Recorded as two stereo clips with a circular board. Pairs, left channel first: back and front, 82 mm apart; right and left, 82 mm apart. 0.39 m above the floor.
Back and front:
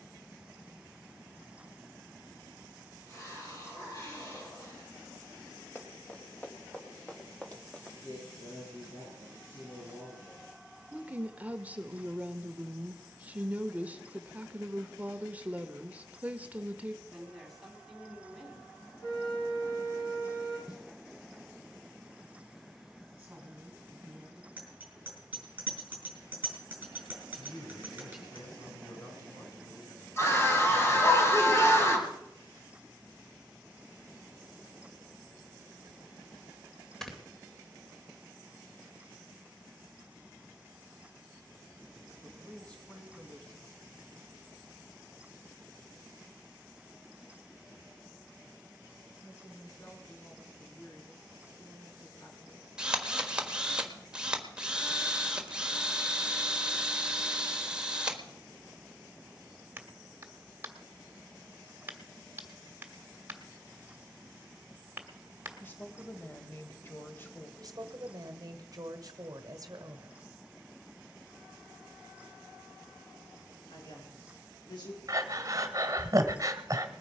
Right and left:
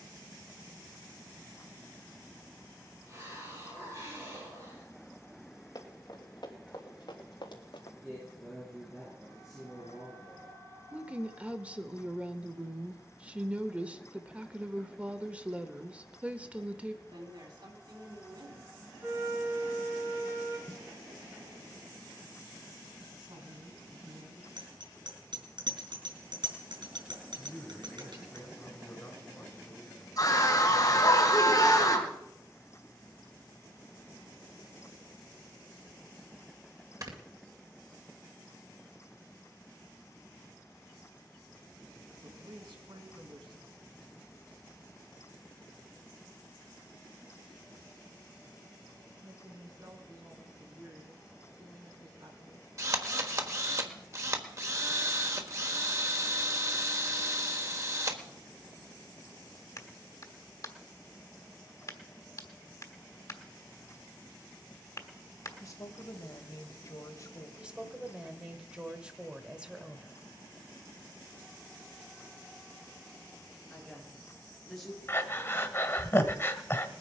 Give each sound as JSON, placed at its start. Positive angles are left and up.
{"t": 3.1, "sound": "a hiss", "azimuth_deg": 135, "distance_m": 8.0}
{"t": 5.8, "sound": "running footsteps", "azimuth_deg": -120, "distance_m": 4.0}
{"t": 8.0, "sound": "a man speaking", "azimuth_deg": 170, "distance_m": 8.5}
{"t": 10.9, "sound": "a woman speaking", "azimuth_deg": 40, "distance_m": 0.9}
{"t": 17.1, "sound": "a woman speaking", "azimuth_deg": 85, "distance_m": 3.5}
{"t": 19.0, "sound": "a flute", "azimuth_deg": 160, "distance_m": 6.0}
{"t": 20.7, "sound": "a snare drum", "azimuth_deg": -145, "distance_m": 1.4}
{"t": 23.2, "sound": "a woman speaking", "azimuth_deg": 70, "distance_m": 3.5}
{"t": 24.6, "sound": "a bicycle bell", "azimuth_deg": 75, "distance_m": 4.5}
{"t": 27.4, "sound": "a man speaking", "azimuth_deg": -150, "distance_m": 6.0}
{"t": 30.2, "sound": "a scream", "azimuth_deg": -125, "distance_m": 3.0}
{"t": 37.0, "sound": "snoring", "azimuth_deg": 95, "distance_m": 1.9}
{"t": 42.2, "sound": "a man speaking", "azimuth_deg": 105, "distance_m": 2.5}
{"t": 49.2, "sound": "a woman speaking", "azimuth_deg": 135, "distance_m": 3.5}
{"t": 52.8, "sound": "a drill", "azimuth_deg": 70, "distance_m": 1.3}
{"t": 59.8, "sound": "a clap", "azimuth_deg": -55, "distance_m": 1.3}
{"t": 65.6, "sound": "a woman speaking", "azimuth_deg": -120, "distance_m": 1.8}
{"t": 67.6, "sound": "a woman speaking", "azimuth_deg": 20, "distance_m": 1.2}
{"t": 73.7, "sound": "a woman speaking", "azimuth_deg": 180, "distance_m": 6.0}
{"t": 75.1, "sound": "breathing", "azimuth_deg": -40, "distance_m": 1.3}